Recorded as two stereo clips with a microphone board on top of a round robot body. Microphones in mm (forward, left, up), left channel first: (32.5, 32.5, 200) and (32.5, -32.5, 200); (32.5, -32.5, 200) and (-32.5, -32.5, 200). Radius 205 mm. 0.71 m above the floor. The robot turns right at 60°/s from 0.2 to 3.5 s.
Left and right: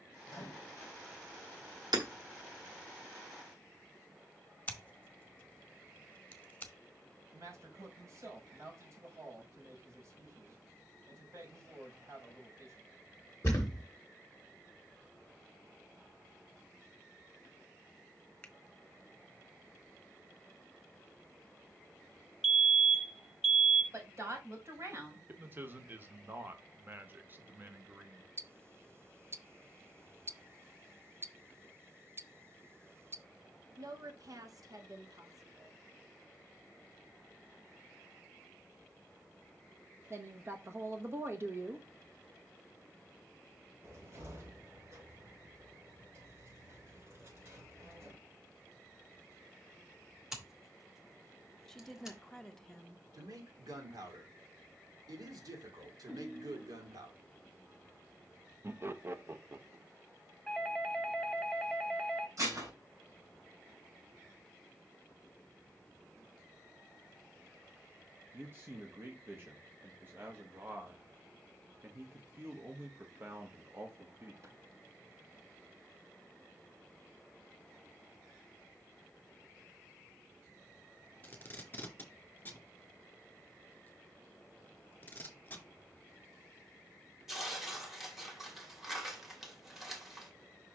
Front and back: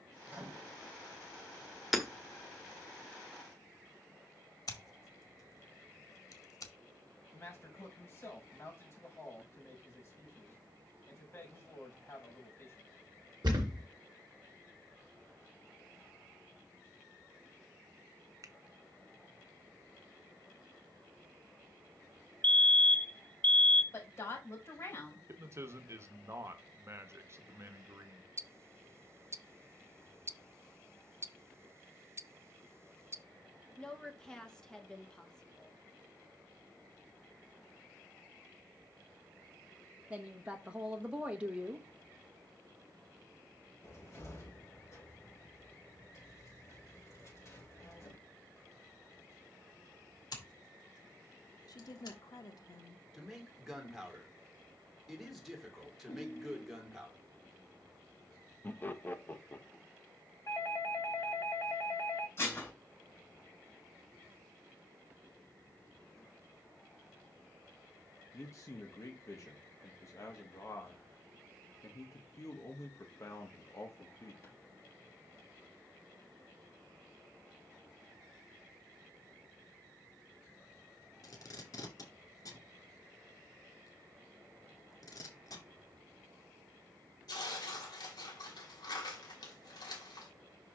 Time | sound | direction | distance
0.3 | a microwave | 115° left | 5.5 m
1.9 | hammering | 95° right | 1.3 m
4.7 | scissors | 25° left | 1.5 m
7.3 | a man speaking | 45° right | 5 m
13.4 | a thud | 155° left | 0.6 m
18.4 | a finger snap | 160° left | 1.2 m
22.4 | a fire alarm | 15° right | 1.7 m
23.9 | a woman speaking | 50° right | 5 m
25.3 | a man speaking | 140° right | 1.3 m
28.4 | ticking | 135° right | 0.7 m
33.8 | a woman speaking | 80° right | 1.9 m
40.1 | a woman speaking | 115° right | 1.2 m
43.8 | a cupboard door | 45° right | 4 m
50.3 | scissors | 5° right | 2 m
51.7 | a woman speaking | 10° left | 1.2 m
53.1 | a man speaking | 90° right | 3 m
56.1 | a ringtone | 20° right | 2.5 m
58.6 | laughter | 50° right | 1.2 m
60.5 | a doorbell | 5° left | 1.5 m
62.4 | dishes clattering | 50° right | 4 m
68.3 | a man speaking | 40° right | 1.4 m
74.4 | a drawer | 50° right | 5 m
81.2 | tape being pulled | 25° left | 2 m
87.3 | tearing paper | 5° right | 2.5 m